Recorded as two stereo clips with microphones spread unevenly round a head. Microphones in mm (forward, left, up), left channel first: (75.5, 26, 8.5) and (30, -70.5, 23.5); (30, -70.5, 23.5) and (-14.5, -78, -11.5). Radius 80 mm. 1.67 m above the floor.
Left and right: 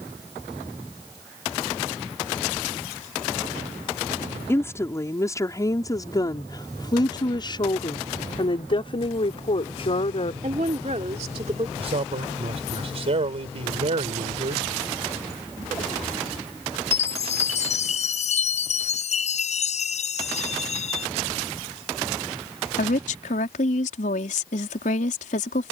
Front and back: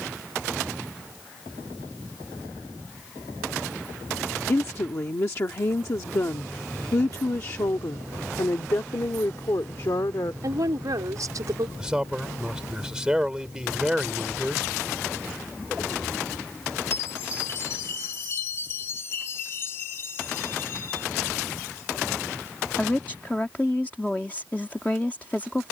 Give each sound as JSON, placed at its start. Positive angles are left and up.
{"t": 4.5, "sound": "a woman speaking", "azimuth_deg": -5}
{"t": 10.4, "sound": "a woman speaking", "azimuth_deg": -170}
{"t": 11.8, "sound": "a man speaking", "azimuth_deg": -90}
{"t": 16.9, "sound": "a chime", "azimuth_deg": 50}
{"t": 22.8, "sound": "a woman speaking", "azimuth_deg": 75}